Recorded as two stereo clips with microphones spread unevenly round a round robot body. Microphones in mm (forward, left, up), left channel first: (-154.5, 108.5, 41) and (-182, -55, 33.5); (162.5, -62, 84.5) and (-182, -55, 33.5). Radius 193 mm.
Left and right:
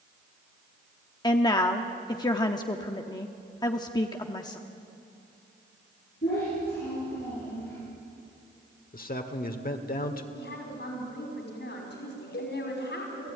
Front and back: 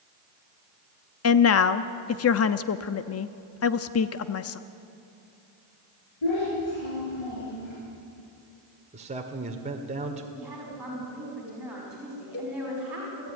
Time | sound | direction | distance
1.2 | a woman speaking | 30° left | 0.7 m
6.2 | a child speaking | 15° left | 7.5 m
8.9 | a man speaking | 110° left | 1.8 m
10.3 | a woman speaking | 95° left | 5 m
12.3 | a cowbell | 50° left | 2 m